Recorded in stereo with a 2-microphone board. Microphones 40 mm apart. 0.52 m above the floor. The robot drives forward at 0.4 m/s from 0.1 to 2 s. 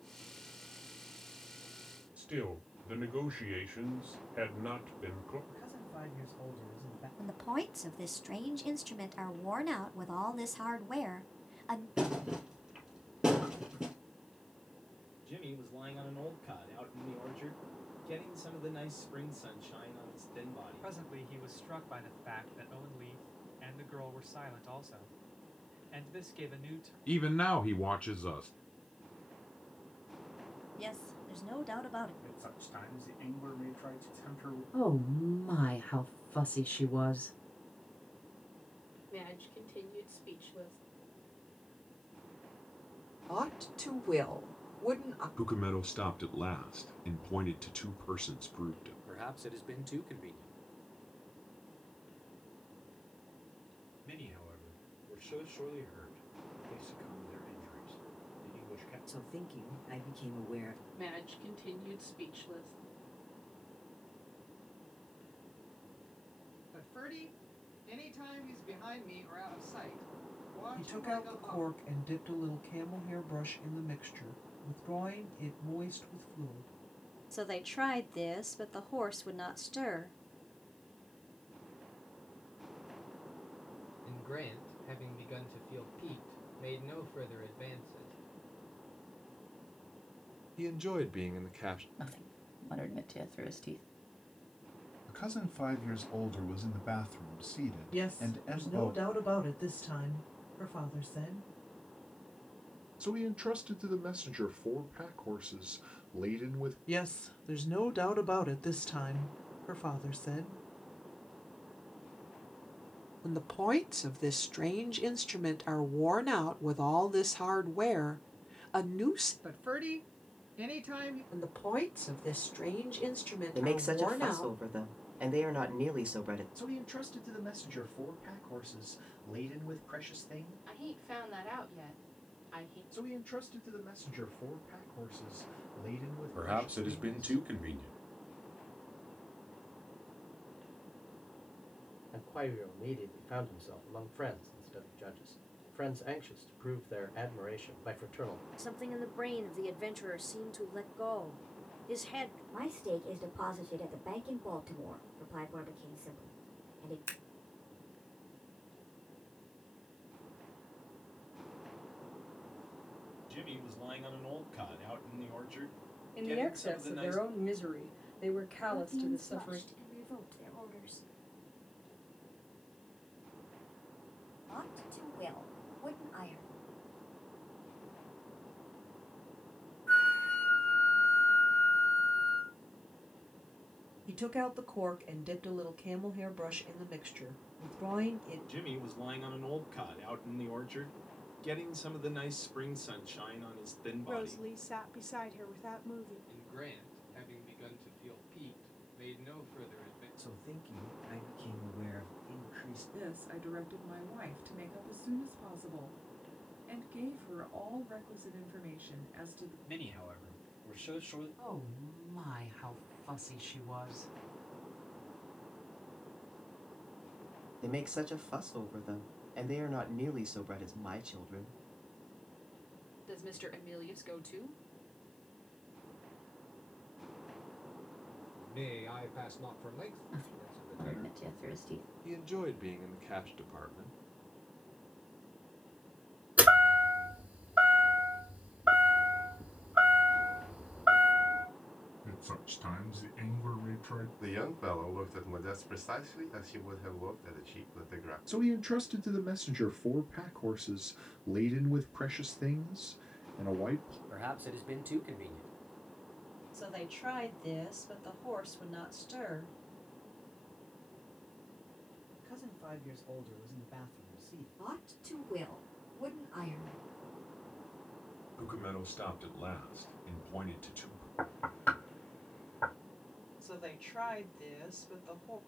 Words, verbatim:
Still, the negotiations had not been closed. When the points of this strange instrument are worn out with all this hard wear, a... Jimmy was lying on an old cot out in the orchard, getting some of the nice spring sunshine on his thin body. Presently, he was struck by the fact that Owen Leaf and the girl were silent also. And this gave a new... T Even now, he watches us. Yes, there's no doubt about it. At such times, the angler may try to tempt her... Oh my, how fussy she was. Madge continued speechless. Ought to will. Wouldn't I... Cucametto stopped at last and pointed to two persons grouped up. Perhaps it has been too convenient. Many, however, were so sorely hurt, they succumbed to their injuries, leading which kept... So thinking, I became aware... Madge continued speechless. But Ferdy, anytime he's behind me or out of sight, watch... He took out the cork and dipped a little camel hair brush in the mixture, withdrawing it moist with fluid. So they tried this, but the horse would not stir. And Grant, having begun to feel piqued, made no further advances. He enjoyed being in the caption. Nothing, muttered Mitya through his teeth. A cousin five years older was in the bathroom, seated. Yes, and there's no oh. doubt about it this time, her father said. So he entrusted to the messenger four pack horses laden with... Yes, there's no doubt about it this time, her father said. When the points of this strange instrument are worn out with all this hard wear, a noose... But Ferdy, anytime... When the points of this strange instrument they are worn out... They make such a fuss out, over them, and they are not nearly so breaded. So he entrusted to the messenger four pack horses laden with precious things. I ain't found that out yet. I hate... So he entrusted to the messenger four pack horses laden with... Perhaps it has been too convenient. And Quairo immediately found himself among friends instead of judges. Friends anxious to prove their admiration by fraternal... Something in the brain of the adventurer seemed to let go. His head... My stake is deposited at the bank in Baltimore, replied Barbicane simply. And it... Jimmy was lying on an old cot out in the orchard. In the excess of, the of nice... their own misery, they were callous to the suffering... and revoked their orders. Ought to will, wooden iron. He took out the cork and dipped a little camel hair brush in the mixture, withdrawing it... Jimmy was lying on an old cot out in the orchard, getting some of the nice spring sunshine on his thin body. Rosalie sat beside her without moving. And Grant, having begun to feel piqued, made no further advance. So thinking, I became aware of increased... This I directed my wife to make up as soon as possible, and gave her all requisite information as to the... Many, however, were so sorely... Oh my, how fussy she was. They make such a fuss over them. And they are not nearly so bright as my children. Does Mister Emilius go too? Nay, I pass not for length. Nothing, Mitya through his teeth. He enjoyed being in the cash department. At such times, the angler may try... The young fellow looked at Modeste precisely as he would have looked at a cheap lithograph. So he entrusted to the messenger four pack horses laden with precious things and a white... Perhaps it has been too convenient. So they tried this, but the horse would not stir. Cousin five years older was in the bathroom, seated. Ought to will, wooden iron. Cucametto stopped at last and pointed to two... So they tried this, but the whole...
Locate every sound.
2.2 s a man speaking: 30° right (ahead or behind), 1.4 m
5.5 s a man speaking: 70° left (ahead or behind), 2.5 m
7.2 s a woman speaking: centre (ahead or behind), 0.7 m
12.0 s a thud: 10° right (ahead or behind), 2.5 m
15.3 s a man speaking: 5° left (ahead or behind), 1.5 m
20.8 s a man speaking: 5° left (ahead or behind), 2 m
27.1 s a man speaking: 30° left (ahead or behind), 0.9 m
30.8 s a woman speaking: 15° left (ahead or behind), 0.7 m
32.2 s a man speaking: 70° left (ahead or behind), 2.5 m
34.7 s a woman speaking: 45° left (ahead or behind), 1.7 m
39.1 s a woman speaking: 65° left (ahead or behind), 1.7 m
43.3 s a woman speaking: 15° left (ahead or behind), 1.7 m
45.4 s a man speaking: 25° left (ahead or behind), 0.9 m
49.1 s a man speaking: 5° left (ahead or behind), 0.8 m
54.0 s a man speaking: 30° left (ahead or behind), 2 m
59.1 s a man speaking: 10° left (ahead or behind), 1.0 m
61.0 s a woman speaking: 25° left (ahead or behind), 2.5 m
66.7 s a woman speaking: 25° left (ahead or behind), 1.5 m
70.8 s a woman speaking: 65° left (ahead or behind), 2.5 m
77.3 s a woman speaking: 10° left (ahead or behind), 0.6 m
84.0 s a man speaking: 55° left (ahead or behind), 1.3 m
90.6 s a man speaking: 10° right (ahead or behind), 0.7 m
92.0 s a woman speaking: 25° left (ahead or behind), 0.9 m
95.1 s a man speaking: 35° left (ahead or behind), 1.1 m
97.9 s a woman speaking: 60° left (ahead or behind), 2 m
103.0 s a man speaking: 25° right (ahead or behind), 0.8 m
106.9 s a woman speaking: 30° left (ahead or behind), 0.7 m
113.2 s a woman speaking: 10° left (ahead or behind), 0.7 m
119.4 s a woman speaking: 35° right (ahead or behind), 0.9 m
121.3 s a woman speaking: 55° left (ahead or behind), 1.8 m
123.5 s a man speaking: 25° right (ahead or behind), 0.9 m
126.5 s a man speaking: 30° left (ahead or behind), 2.5 m
130.7 s a woman speaking: 5° left (ahead or behind), 2.5 m
132.9 s a man speaking: 45° left (ahead or behind), 1.8 m
136.3 s a man speaking: 35° right (ahead or behind), 1.1 m
142.1 s a man speaking: 30° left (ahead or behind), 1.7 m
148.6 s a woman speaking: 10° left (ahead or behind), 0.6 m
152.5 s a woman speaking: 5° right (ahead or behind), 2 m
157.1 s scissors: 80° left, 1.1 m
163.3 s a man speaking: centre (ahead or behind), 3 m
166.2 s a woman speaking: 25° left (ahead or behind), 1.3 m
168.6 s a woman speaking: 50° left (ahead or behind), 1.9 m
174.5 s a woman speaking: 70° left (ahead or behind), 2.5 m
179.9 s a flute: 40° left (ahead or behind), 4 m
184.1 s a woman speaking: 20° right (ahead or behind), 1.0 m
188.5 s a man speaking: 20° left (ahead or behind), 1.4 m
194.1 s a woman speaking: 20° left (ahead or behind), 0.7 m
196.3 s a man speaking: 25° left (ahead or behind), 2 m
200.2 s a man speaking: 25° left (ahead or behind), 3 m
202.9 s a woman speaking: 45° right (ahead or behind), 1.5 m
209.7 s a man speaking: 30° left (ahead or behind), 2 m
211.4 s a woman speaking: 5° left (ahead or behind), 3.5 m
217.6 s a man speaking: 20° right (ahead or behind), 1.1 m
223.1 s a woman speaking: 45° left (ahead or behind), 1.6 m
228.3 s a man speaking: 50° left (ahead or behind), 2 m
230.1 s a woman speaking: 10° left (ahead or behind), 1.9 m
232.0 s a man speaking: 10° right (ahead or behind), 1.0 m
236.4 s a chime: 35° right (ahead or behind), 1.4 m
242.0 s a man speaking: 45° left (ahead or behind), 4.5 m
244.2 s a man speaking: 5° right (ahead or behind), 3 m
248.3 s a man speaking: 10° right (ahead or behind), 1.1 m
254.1 s a man speaking: 50° right (ahead or behind), 1.0 m
256.5 s a woman speaking: 15° left (ahead or behind), 3 m
262.2 s a man speaking: 10° left (ahead or behind), 2.5 m
264.6 s a woman speaking: 15° left (ahead or behind), 2 m
268.4 s a man speaking: 60° left (ahead or behind), 2 m
271.2 s knocking: 65° left (ahead or behind), 3 m
273.4 s a woman speaking: 25° left (ahead or behind), 3 m